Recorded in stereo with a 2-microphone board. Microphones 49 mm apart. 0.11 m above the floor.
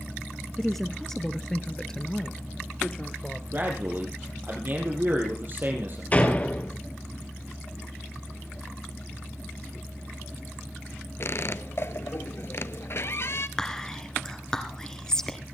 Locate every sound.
0.6 s a woman speaking: centre (ahead or behind), 1.1 m; by 3.4 s 20° left (ahead or behind), 2.5 m
3.5 s a man speaking: 40° right (ahead or behind), 3.5 m
6.1 s a door slam: 30° left (ahead or behind), 1.7 m
11.2 s a squeak: 55° left (ahead or behind), 0.6 m
13.6 s whispering: 10° left (ahead or behind), 2.0 m